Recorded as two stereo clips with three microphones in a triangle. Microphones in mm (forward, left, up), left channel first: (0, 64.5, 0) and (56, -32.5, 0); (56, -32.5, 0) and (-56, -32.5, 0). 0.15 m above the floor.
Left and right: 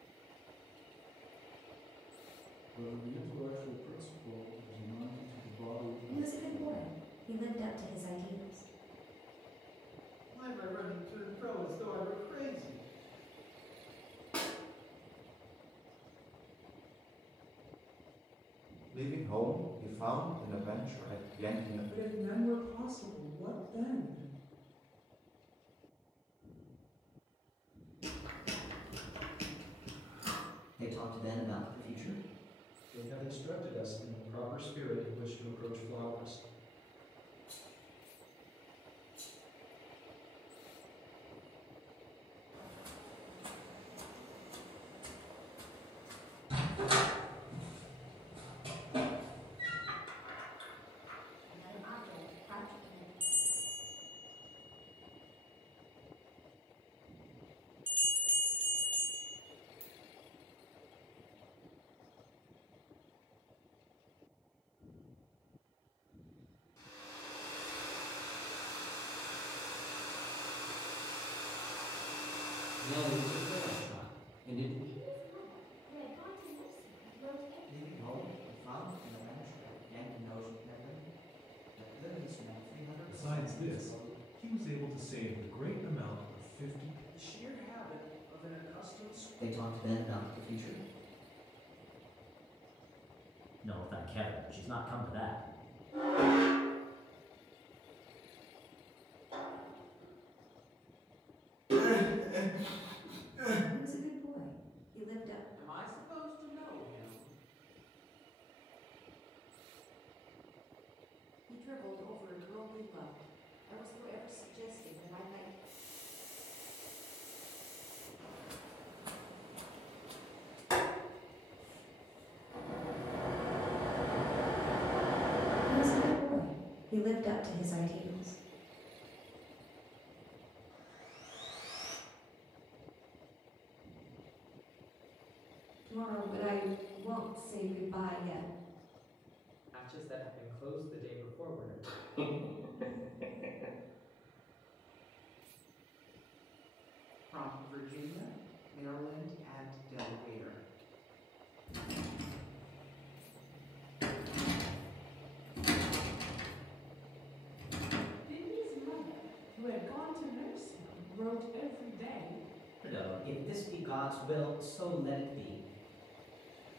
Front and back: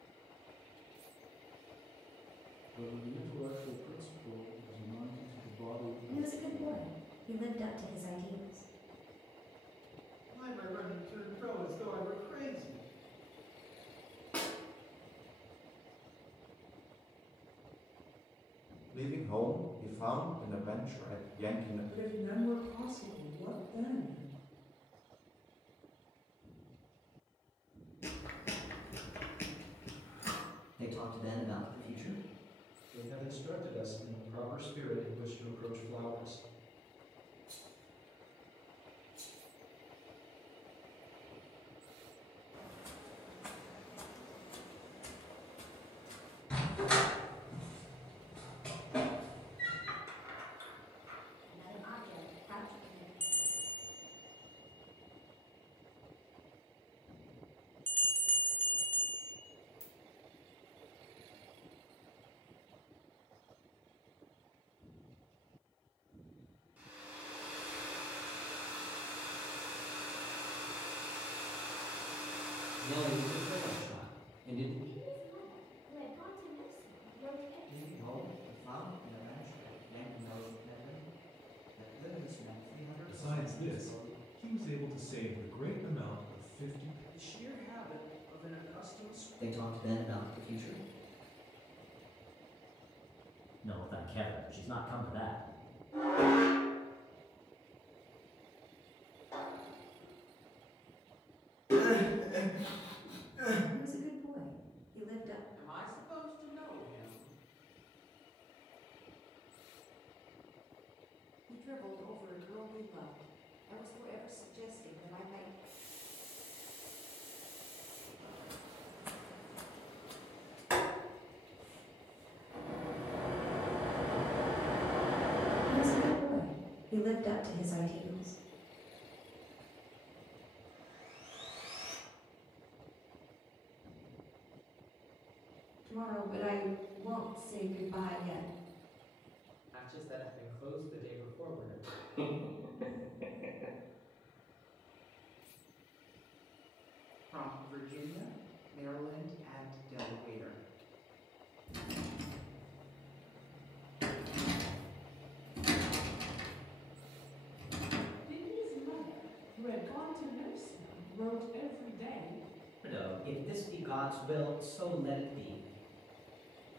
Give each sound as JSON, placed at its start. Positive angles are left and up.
{"t": 2.7, "sound": "a man speaking", "azimuth_deg": 155, "distance_m": 1.8}
{"t": 6.1, "sound": "a woman speaking", "azimuth_deg": -110, "distance_m": 1.6}
{"t": 10.3, "sound": "a man speaking", "azimuth_deg": -110, "distance_m": 1.6}
{"t": 14.3, "sound": "a snare drum", "azimuth_deg": 55, "distance_m": 0.6}
{"t": 18.9, "sound": "a man speaking", "azimuth_deg": -15, "distance_m": 1.1}
{"t": 21.9, "sound": "a woman speaking", "azimuth_deg": 0, "distance_m": 2.0}
{"t": 28.0, "sound": "chewing", "azimuth_deg": -70, "distance_m": 0.5}
{"t": 30.8, "sound": "a man speaking", "azimuth_deg": 55, "distance_m": 1.3}
{"t": 32.9, "sound": "a man speaking", "azimuth_deg": -135, "distance_m": 1.5}
{"t": 37.5, "sound": "a rattle", "azimuth_deg": -175, "distance_m": 1.1}
{"t": 42.5, "sound": "footsteps", "azimuth_deg": -120, "distance_m": 1.1}
{"t": 46.5, "sound": "a dog barking", "azimuth_deg": -80, "distance_m": 1.0}
{"t": 50.1, "sound": "keys jangling", "azimuth_deg": 135, "distance_m": 1.2}
{"t": 51.5, "sound": "a woman speaking", "azimuth_deg": -30, "distance_m": 1.7}
{"t": 53.2, "sound": "a bell", "azimuth_deg": -65, "distance_m": 0.5}
{"t": 59.8, "sound": "a ringtone", "azimuth_deg": -50, "distance_m": 1.8}
{"t": 66.8, "sound": "a hair dryer", "azimuth_deg": 125, "distance_m": 0.8}
{"t": 72.8, "sound": "a man speaking", "azimuth_deg": -115, "distance_m": 1.1}
{"t": 74.8, "sound": "a woman speaking", "azimuth_deg": -50, "distance_m": 2.0}
{"t": 77.7, "sound": "a man speaking", "azimuth_deg": 30, "distance_m": 1.6}
{"t": 83.1, "sound": "a man speaking", "azimuth_deg": 20, "distance_m": 1.5}
{"t": 87.1, "sound": "a woman speaking", "azimuth_deg": -125, "distance_m": 1.3}
{"t": 89.4, "sound": "a man speaking", "azimuth_deg": 150, "distance_m": 1.6}
{"t": 93.6, "sound": "a man speaking", "azimuth_deg": 30, "distance_m": 1.5}
{"t": 95.9, "sound": "dishes clattering", "azimuth_deg": -55, "distance_m": 1.4}
{"t": 101.8, "sound": "crying", "azimuth_deg": -35, "distance_m": 1.5}
{"t": 103.7, "sound": "a woman speaking", "azimuth_deg": 150, "distance_m": 1.4}
{"t": 105.5, "sound": "a woman speaking", "azimuth_deg": -80, "distance_m": 1.5}
{"t": 111.5, "sound": "a woman speaking", "azimuth_deg": -135, "distance_m": 1.2}
{"t": 115.6, "sound": "a running tap", "azimuth_deg": 15, "distance_m": 1.8}
{"t": 118.2, "sound": "footsteps", "azimuth_deg": -150, "distance_m": 1.0}
{"t": 120.7, "sound": "boiling", "azimuth_deg": 135, "distance_m": 1.3}
{"t": 125.7, "sound": "a woman speaking", "azimuth_deg": -5, "distance_m": 1.5}
{"t": 130.7, "sound": "sawing", "azimuth_deg": 165, "distance_m": 0.8}
{"t": 135.8, "sound": "a woman speaking", "azimuth_deg": -105, "distance_m": 1.6}
{"t": 139.7, "sound": "a man speaking", "azimuth_deg": -135, "distance_m": 1.3}
{"t": 141.8, "sound": "laughter", "azimuth_deg": -140, "distance_m": 1.3}
{"t": 147.3, "sound": "a woman speaking", "azimuth_deg": -115, "distance_m": 1.1}
{"t": 150.0, "sound": "tapping", "azimuth_deg": 20, "distance_m": 1.2}
{"t": 151.7, "sound": "a rattle", "azimuth_deg": 155, "distance_m": 0.5}
{"t": 158.3, "sound": "a woman speaking", "azimuth_deg": -20, "distance_m": 1.7}
{"t": 162.8, "sound": "a man speaking", "azimuth_deg": 135, "distance_m": 1.3}